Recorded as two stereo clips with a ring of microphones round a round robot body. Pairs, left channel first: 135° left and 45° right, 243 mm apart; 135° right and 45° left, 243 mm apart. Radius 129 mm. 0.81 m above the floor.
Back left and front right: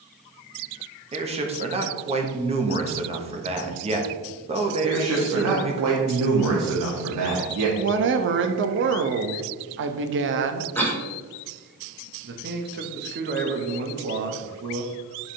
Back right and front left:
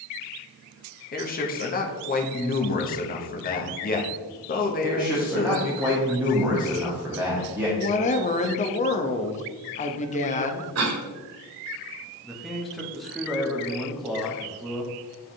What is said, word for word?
Airships are not quite numerous enough for that yet. Though they may Airships are soon not quite become numerous enough for that yet. Whatever in the world? I began. The Phoenix took the screwdriver in one claw and flew up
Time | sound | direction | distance
1.1 | a man speaking | 100° right | 1.1 m
4.8 | a man speaking | 40° right | 1.3 m
7.8 | a woman speaking | 75° right | 0.8 m
10.8 | a cough | 50° left | 1.7 m
12.2 | a man speaking | 45° right | 1.2 m